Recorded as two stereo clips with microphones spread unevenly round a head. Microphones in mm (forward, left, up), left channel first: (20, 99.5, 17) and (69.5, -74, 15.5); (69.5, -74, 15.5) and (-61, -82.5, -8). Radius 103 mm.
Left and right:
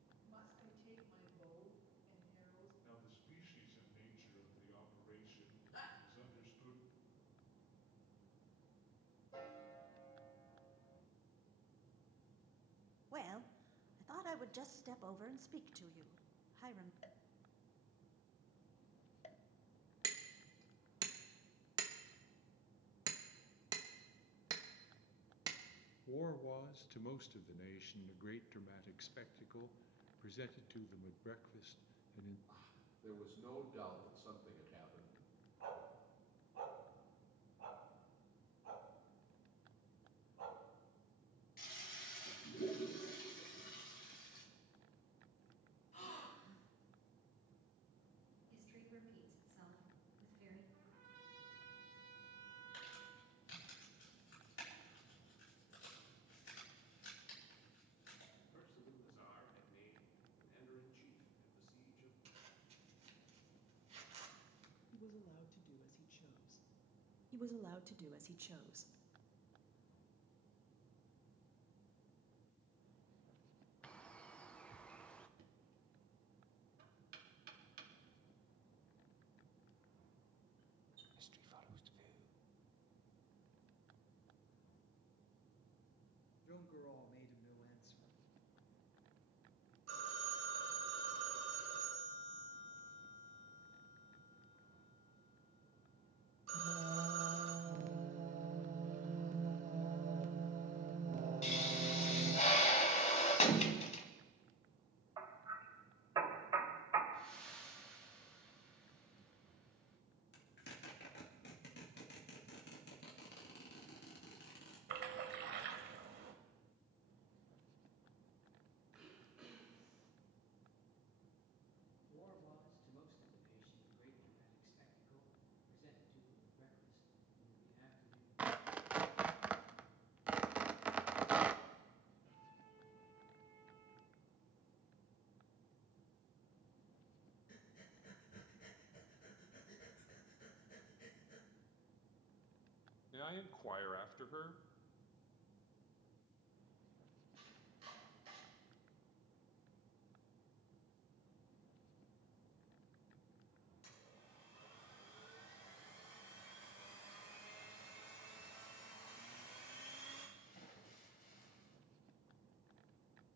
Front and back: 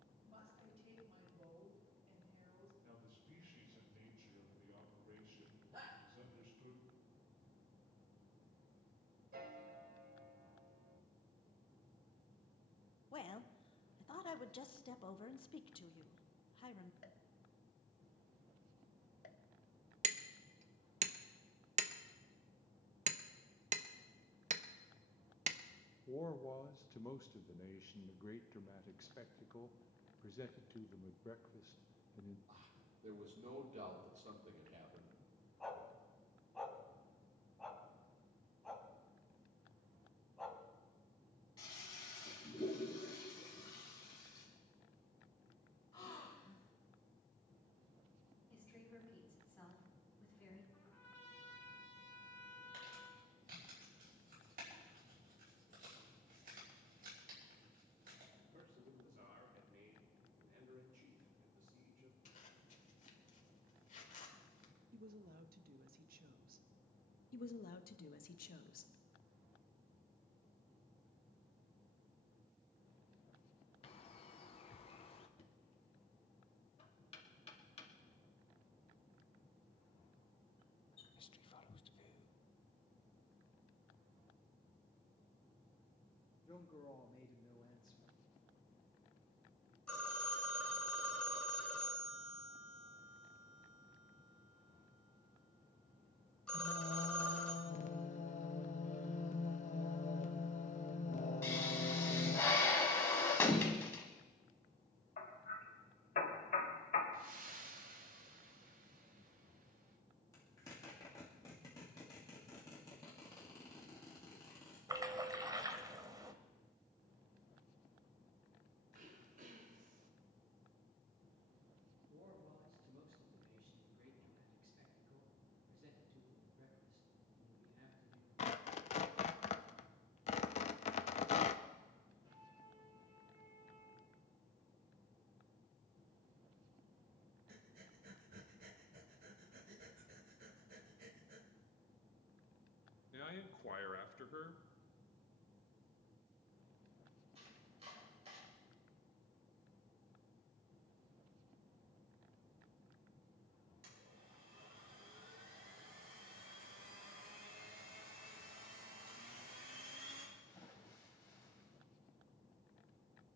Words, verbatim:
Must I take my bow and arrows? Now the species and nature of the operation is understood. Well, I thought I would just step over and speak to you. Hiram. War was, to most of the nation, a great dramatic spectacle presented to them at breakfast. And in there was no doubt that something had happened. History repeats itself with very... First, the Tsar had made commander-in-chief at the siege of... He was allowed to do as he chose. He was allowed to do as he chose. History follows the view. Young girl made him no answer. War was, to most of the nation, a great dramatic spectacle presented to them at breakfast, and in the afternoon. May I inquire after her?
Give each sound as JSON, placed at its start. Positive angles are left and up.
{"t": 0.2, "sound": "a woman speaking", "azimuth_deg": -135, "distance_m": 8.5}
{"t": 2.8, "sound": "a man speaking", "azimuth_deg": 145, "distance_m": 5.0}
{"t": 5.7, "sound": "a shout", "azimuth_deg": 120, "distance_m": 4.0}
{"t": 9.3, "sound": "a piano", "azimuth_deg": 180, "distance_m": 1.1}
{"t": 13.1, "sound": "a woman speaking", "azimuth_deg": -20, "distance_m": 0.8}
{"t": 17.0, "sound": "a pop", "azimuth_deg": 50, "distance_m": 0.5}
{"t": 20.0, "sound": "hammering", "azimuth_deg": -150, "distance_m": 0.9}
{"t": 26.1, "sound": "a man speaking", "azimuth_deg": 80, "distance_m": 0.5}
{"t": 32.5, "sound": "a man speaking", "azimuth_deg": -155, "distance_m": 3.5}
{"t": 35.6, "sound": "a dog barking", "azimuth_deg": -80, "distance_m": 2.5}
{"t": 41.6, "sound": "a toilet flushing", "azimuth_deg": 70, "distance_m": 3.0}
{"t": 45.9, "sound": "a gasp", "azimuth_deg": 60, "distance_m": 1.7}
{"t": 48.5, "sound": "a woman speaking", "azimuth_deg": -75, "distance_m": 8.0}
{"t": 50.7, "sound": "a trumpet", "azimuth_deg": -70, "distance_m": 6.0}
{"t": 52.7, "sound": "crumpling", "azimuth_deg": 140, "distance_m": 5.5}
{"t": 58.4, "sound": "a man speaking", "azimuth_deg": 135, "distance_m": 3.5}
{"t": 62.2, "sound": "a zipper", "azimuth_deg": -20, "distance_m": 2.5}
{"t": 64.9, "sound": "a woman speaking", "azimuth_deg": 160, "distance_m": 0.7}
{"t": 67.3, "sound": "a woman speaking", "azimuth_deg": 5, "distance_m": 1.1}
{"t": 73.8, "sound": "a bird", "azimuth_deg": 25, "distance_m": 0.8}
{"t": 75.4, "sound": "knocking", "azimuth_deg": -40, "distance_m": 2.5}
{"t": 81.2, "sound": "whispering", "azimuth_deg": -30, "distance_m": 0.6}
{"t": 86.5, "sound": "a man speaking", "azimuth_deg": 75, "distance_m": 1.4}
{"t": 89.9, "sound": "a phone ringing", "azimuth_deg": -80, "distance_m": 3.5}
{"t": 96.5, "sound": "singing", "azimuth_deg": -30, "distance_m": 1.0}
{"t": 101.4, "sound": "a pop", "azimuth_deg": 65, "distance_m": 1.3}
{"t": 105.2, "sound": "hammering", "azimuth_deg": -5, "distance_m": 3.0}
{"t": 107.1, "sound": "breathing", "azimuth_deg": -170, "distance_m": 1.6}
{"t": 110.3, "sound": "a zipper", "azimuth_deg": 80, "distance_m": 2.0}
{"t": 114.9, "sound": "a splash", "azimuth_deg": -110, "distance_m": 1.4}
{"t": 118.9, "sound": "throat clearing", "azimuth_deg": -160, "distance_m": 1.6}
{"t": 122.1, "sound": "a man speaking", "azimuth_deg": 165, "distance_m": 7.0}
{"t": 128.4, "sound": "tearing paper", "azimuth_deg": 5, "distance_m": 0.6}
{"t": 132.2, "sound": "a flute", "azimuth_deg": -125, "distance_m": 5.0}
{"t": 137.5, "sound": "breathing", "azimuth_deg": 155, "distance_m": 1.3}
{"t": 143.1, "sound": "a man speaking", "azimuth_deg": 40, "distance_m": 0.8}
{"t": 147.3, "sound": "chopping", "azimuth_deg": -140, "distance_m": 5.5}
{"t": 153.8, "sound": "a blender", "azimuth_deg": 170, "distance_m": 5.5}
{"t": 160.3, "sound": "a splash", "azimuth_deg": 70, "distance_m": 1.7}